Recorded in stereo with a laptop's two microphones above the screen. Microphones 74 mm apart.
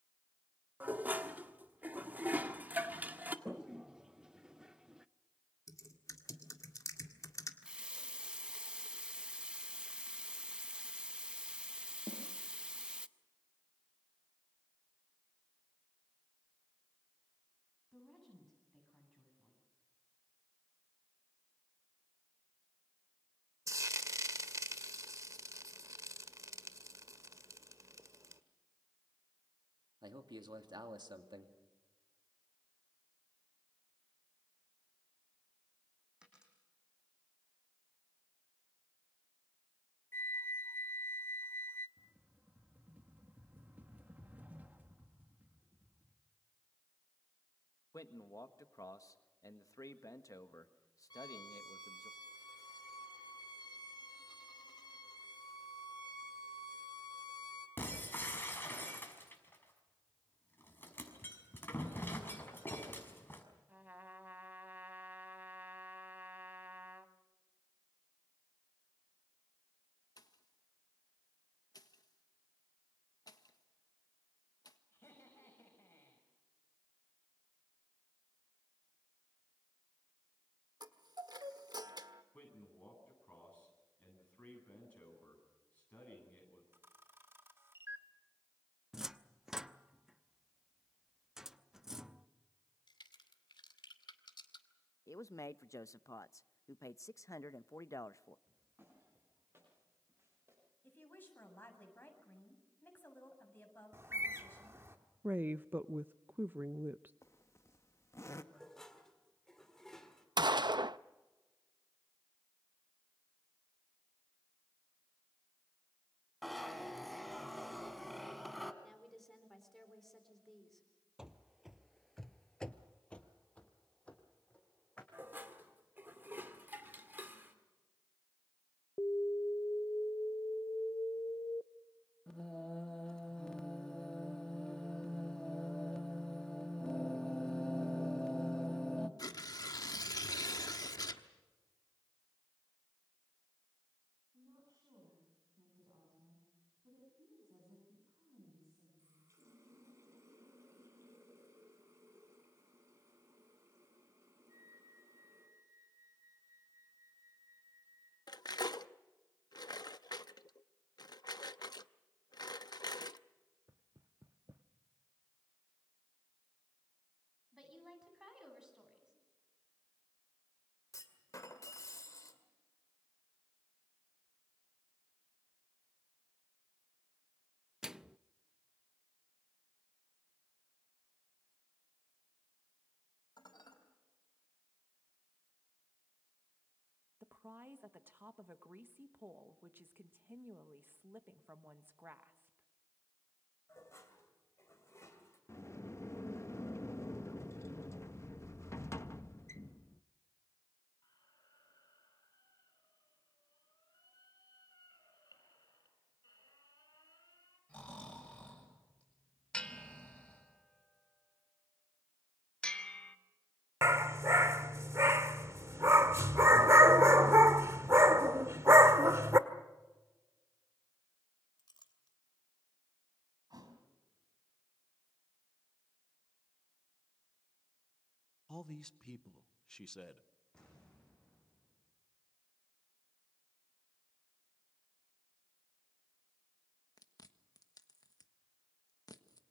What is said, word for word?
The regent, they cried joyfully. I hope he has left Alice something. Quentin walked across, and the three bent over, studying it with absor- Quentin walked across, and the three bent over, studying it with... It was made for Joseph Potts, who paid six hundred forty dollars for it. If you wish for a lively bright green, mix a little of the above composition. Rave, but with quivering lips. By stairways such as these. I'm not sure, answered Osmond, but it feels as if the economy is sinking. But you like to cry over stories. The prize at the top of a greasy pole which is continually slipping from one's grasp. All these people, she said.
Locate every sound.
0.8 s dishes clattering: 25° right (ahead or behind), 1.9 m
3.5 s a toilet flushing: 10° right (ahead or behind), 0.7 m
5.7 s typing on a keyboard: 50° left (ahead or behind), 1.8 m
7.6 s a running tap: 15° right (ahead or behind), 0.6 m
12.1 s a snare drum: 25° left (ahead or behind), 8 m
17.9 s a woman speaking: centre (ahead or behind), 7.5 m
23.7 s frying: 45° right (ahead or behind), 1.6 m
30.0 s a man speaking: 75° right (ahead or behind), 2.5 m
36.2 s a dropped coin: 10° right (ahead or behind), 4.5 m
40.1 s a flute: 30° left (ahead or behind), 0.6 m
42.0 s a rattle: 20° right (ahead or behind), 1.7 m
47.9 s a man speaking: 50° left (ahead or behind), 1.4 m
51.1 s a violin: 75° left (ahead or behind), 3 m
57.8 s breaking glass: 25° left (ahead or behind), 5.5 m
63.7 s a trumpet: 25° right (ahead or behind), 1.7 m
70.2 s a pop: 60° left (ahead or behind), 1.6 m
74.9 s laughter: 30° left (ahead or behind), 6.5 m
80.8 s a chime: 70° right (ahead or behind), 1.3 m
82.3 s a man speaking: 20° left (ahead or behind), 10 m
86.7 s a camera shutter: 30° right (ahead or behind), 1.8 m
88.9 s a cupboard door: 5° right (ahead or behind), 0.9 m
92.9 s a crack: 90° left, 2.5 m
95.1 s a man speaking: 45° left (ahead or behind), 0.6 m
98.5 s footsteps: 30° right (ahead or behind), 7.5 m; by 100.6 s 35° right (ahead or behind), 9 m
100.8 s a woman speaking: 25° left (ahead or behind), 7 m
103.9 s a bird: 35° right (ahead or behind), 1.6 m
105.2 s a woman speaking: 25° right (ahead or behind), 0.5 m
107.2 s a zipper: 40° left (ahead or behind), 1.6 m
108.5 s dishes clattering: 5° left (ahead or behind), 2 m
110.4 s a gunshot: 75° right (ahead or behind), 0.5 m
116.4 s a zipper: centre (ahead or behind), 1.4 m
118.8 s a woman speaking: 5° left (ahead or behind), 4 m
121.2 s running footsteps: 10° right (ahead or behind), 1.5 m; by 125.0 s 15° left (ahead or behind), 3.5 m
125.1 s dishes clattering: 25° right (ahead or behind), 1.8 m
129.0 s an alarm: 40° left (ahead or behind), 0.9 m
132.3 s singing: 10° left (ahead or behind), 1.3 m
139.2 s tearing paper: 55° left (ahead or behind), 1.2 m
144.3 s a woman speaking: 65° right (ahead or behind), 8.5 m
149.0 s a running tap: 40° right (ahead or behind), 6.5 m
154.5 s a flute: 50° right (ahead or behind), 7 m
158.3 s cutlery clinking: 65° left (ahead or behind), 0.6 m
163.7 s knocking: 40° right (ahead or behind), 1.0 m
167.5 s a woman speaking: 10° right (ahead or behind), 10 m
170.9 s a clunk: 50° left (ahead or behind), 2.5 m
177.8 s a microwave: 10° right (ahead or behind), 0.5 m
183.4 s dishes clattering: 70° left (ahead or behind), 4 m
187.2 s a woman speaking: 25° right (ahead or behind), 1.1 m
193.7 s dishes clattering: 40° left (ahead or behind), 3 m
195.5 s a sliding door: 40° left (ahead or behind), 0.7 m
201.0 s a squeak: 65° left (ahead or behind), 6 m
207.7 s snoring: 15° left (ahead or behind), 6.5 m
209.5 s a bell: 15° left (ahead or behind), 1.9 m
213.8 s a dog barking: 40° right (ahead or behind), 1.5 m
221.6 s a clink: 75° left (ahead or behind), 2.5 m
223.5 s a thud: 60° right (ahead or behind), 4 m
228.5 s a man speaking: 10° left (ahead or behind), 0.7 m
230.5 s an explosion: 10° left (ahead or behind), 9.5 m
237.0 s chewing: 60° left (ahead or behind), 1.4 m